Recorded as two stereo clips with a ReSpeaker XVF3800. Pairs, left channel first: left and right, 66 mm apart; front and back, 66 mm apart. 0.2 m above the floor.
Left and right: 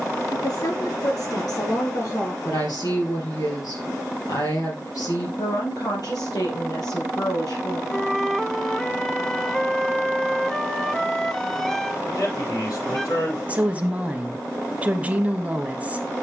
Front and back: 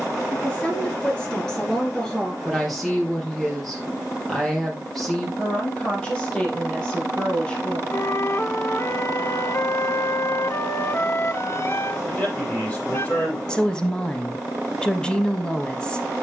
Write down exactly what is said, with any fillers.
The sound of footsteps along the hall. But I see what he is. I have seen her unconscious stateliness of girlish form. Deputies will turn. So is mine, Georgina Lois.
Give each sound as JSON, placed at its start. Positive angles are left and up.
{"t": 0.3, "sound": "a woman speaking", "azimuth_deg": 75, "distance_m": 4.5}
{"t": 2.5, "sound": "a woman speaking", "azimuth_deg": 90, "distance_m": 4.5}
{"t": 5.4, "sound": "a woman speaking", "azimuth_deg": 75, "distance_m": 4.5}
{"t": 7.9, "sound": "a flute", "azimuth_deg": 5, "distance_m": 0.6}
{"t": 12.1, "sound": "a man speaking", "azimuth_deg": 70, "distance_m": 8.5}
{"t": 13.5, "sound": "a woman speaking", "azimuth_deg": -60, "distance_m": 1.3}